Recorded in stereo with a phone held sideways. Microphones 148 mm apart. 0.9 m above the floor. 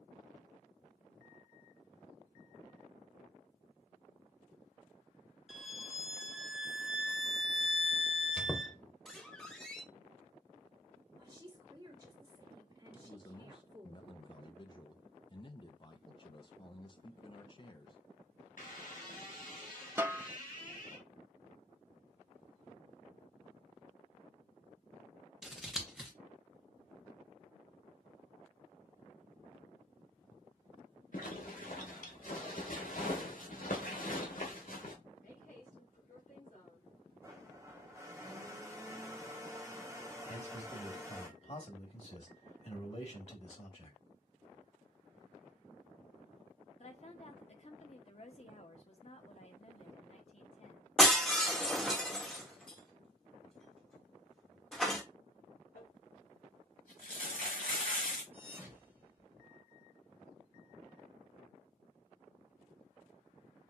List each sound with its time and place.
5.5 s a violin: 5° right (ahead or behind), 0.6 m
8.4 s a squeak: 5° left (ahead or behind), 0.8 m
11.2 s a woman speaking: 25° right (ahead or behind), 1.9 m
12.9 s a man speaking: 35° left (ahead or behind), 0.6 m
18.6 s a squeak: 75° left (ahead or behind), 2.5 m
20.0 s a snare drum: 15° right (ahead or behind), 0.5 m
25.4 s scissors: 5° right (ahead or behind), 1.0 m
31.1 s a zipper: 70° left (ahead or behind), 1.3 m
35.2 s a woman speaking: 75° left (ahead or behind), 3 m
37.2 s a blender: 20° right (ahead or behind), 1.0 m
40.3 s a man speaking: 45° left (ahead or behind), 1.7 m
46.8 s a woman speaking: 50° left (ahead or behind), 0.8 m
51.0 s breaking glass: centre (ahead or behind), 1.2 m
55.8 s crumpling: 70° left (ahead or behind), 1.7 m
58.3 s a thud: 15° right (ahead or behind), 1.3 m